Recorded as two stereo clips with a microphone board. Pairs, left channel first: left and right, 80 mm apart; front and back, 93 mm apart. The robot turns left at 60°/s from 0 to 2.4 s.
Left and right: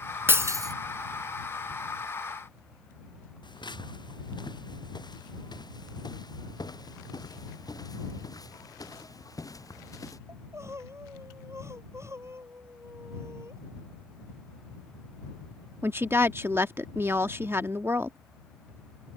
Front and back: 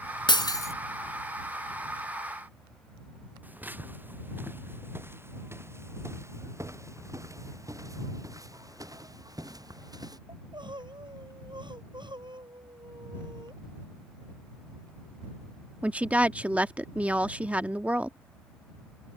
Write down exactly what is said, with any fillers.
When she died, she left me all she had in the world.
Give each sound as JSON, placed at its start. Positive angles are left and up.
{"t": 0.3, "sound": "breaking glass", "azimuth_deg": -30}
{"t": 3.4, "sound": "footsteps", "azimuth_deg": 110}
{"t": 10.3, "sound": "crying", "azimuth_deg": -145}
{"t": 15.8, "sound": "a woman speaking", "azimuth_deg": -115}